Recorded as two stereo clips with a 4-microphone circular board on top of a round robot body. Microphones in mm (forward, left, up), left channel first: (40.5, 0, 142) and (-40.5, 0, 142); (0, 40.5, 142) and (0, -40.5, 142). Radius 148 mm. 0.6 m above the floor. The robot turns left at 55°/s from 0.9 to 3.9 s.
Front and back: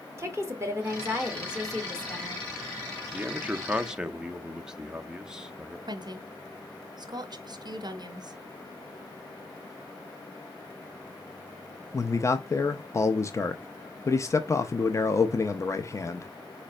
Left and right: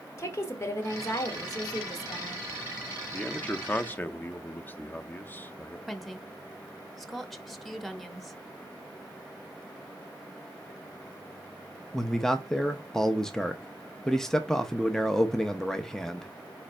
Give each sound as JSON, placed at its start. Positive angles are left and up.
{"t": 0.2, "sound": "a woman speaking", "azimuth_deg": 135, "distance_m": 1.5}
{"t": 3.1, "sound": "a man speaking", "azimuth_deg": 155, "distance_m": 0.6}
{"t": 5.9, "sound": "a woman speaking", "azimuth_deg": 180, "distance_m": 0.8}
{"t": 11.9, "sound": "a man speaking", "azimuth_deg": 10, "distance_m": 0.6}